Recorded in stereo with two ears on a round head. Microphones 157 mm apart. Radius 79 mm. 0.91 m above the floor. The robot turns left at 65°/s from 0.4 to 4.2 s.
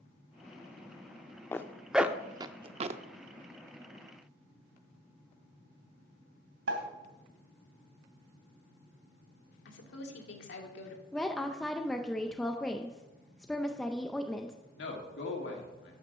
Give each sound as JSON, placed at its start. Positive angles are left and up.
{"t": 1.5, "sound": "a zipper", "side_deg": 15, "distance_m": 0.5}
{"t": 6.7, "sound": "a pop", "side_deg": -70, "distance_m": 2.5}
{"t": 9.7, "sound": "a woman speaking", "side_deg": 75, "distance_m": 2.0}
{"t": 11.1, "sound": "a woman speaking", "side_deg": 5, "distance_m": 0.5}
{"t": 14.8, "sound": "a man speaking", "side_deg": 70, "distance_m": 2.5}